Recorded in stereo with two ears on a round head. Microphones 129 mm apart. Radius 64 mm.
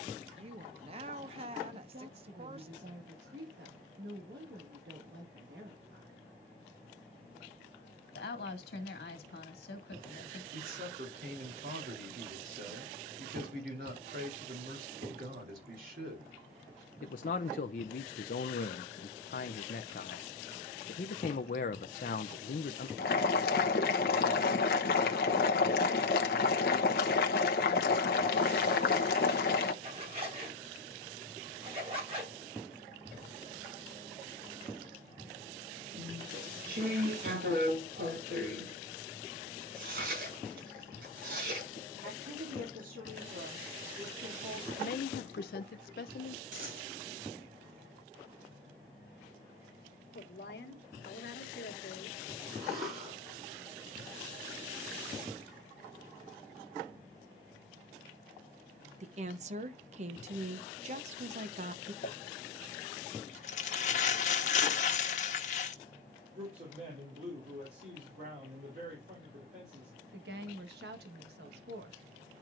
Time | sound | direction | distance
0.4 | a woman speaking | 40° right (ahead or behind) | 0.8 m
1.7 | a woman speaking | 85° right | 1.6 m
8.2 | a woman speaking | 85° left | 2.0 m
10.5 | a man speaking | 65° right (ahead or behind) | 3.5 m
17.0 | a man speaking | 60° left (ahead or behind) | 0.6 m
23.0 | boiling | 70° left (ahead or behind) | 0.9 m
29.8 | a zipper | 45° right (ahead or behind) | 4 m
35.9 | chewing | 70° right (ahead or behind) | 3.5 m
42.0 | a woman speaking | 60° right (ahead or behind) | 2.5 m
44.8 | a woman speaking | 70° left (ahead or behind) | 0.5 m
46.5 | a dropped coin | 60° right (ahead or behind) | 5.5 m
50.1 | a woman speaking | 80° left | 1.6 m
52.6 | a cough | 45° right (ahead or behind) | 3 m
59.0 | a woman speaking | 50° right (ahead or behind) | 0.7 m
62.0 | crumpling | 55° left (ahead or behind) | 1.3 m
66.3 | a man speaking | 50° right (ahead or behind) | 3.5 m
70.1 | a woman speaking | 80° right | 1.4 m